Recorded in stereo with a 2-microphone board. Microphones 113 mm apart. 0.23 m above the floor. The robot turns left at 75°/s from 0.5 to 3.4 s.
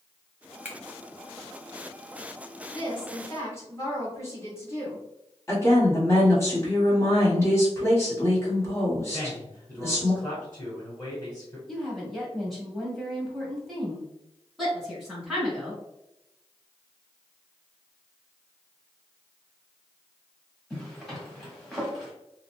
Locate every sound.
0.7 s a finger snap: 15° right (ahead or behind), 0.8 m; by 0.8 s 10° right (ahead or behind), 0.8 m
2.7 s a woman speaking: 85° left, 1.8 m; by 5.0 s 35° left, 1.8 m
5.5 s a woman speaking: 25° left (ahead or behind), 1.5 m
9.1 s a man speaking: 20° left (ahead or behind), 1.2 m
11.7 s a woman speaking: centre (ahead or behind), 1.0 m
14.6 s a woman speaking: centre (ahead or behind), 1.7 m
20.7 s a zipper: centre (ahead or behind), 1.2 m